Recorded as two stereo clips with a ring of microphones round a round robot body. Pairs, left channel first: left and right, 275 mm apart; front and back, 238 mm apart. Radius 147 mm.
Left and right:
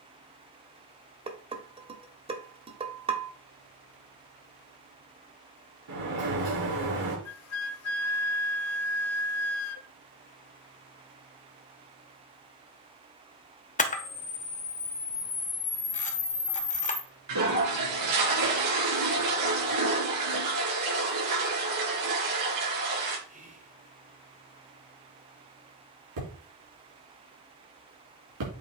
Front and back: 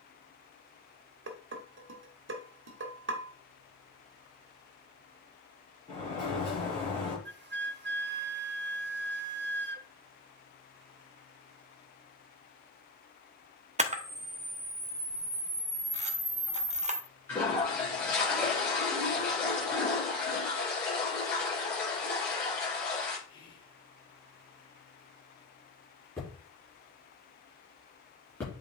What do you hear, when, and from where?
1.3 s dishes clattering: 155° right, 1.0 m
5.9 s a sliding door: 75° right, 4.5 m
7.2 s a flute: 130° left, 0.5 m
13.8 s a camera shutter: 135° left, 1.2 m
17.3 s a toilet flushing: 80° right, 4 m
23.3 s whispering: 55° right, 1.5 m
26.2 s hammering: 85° right, 3.5 m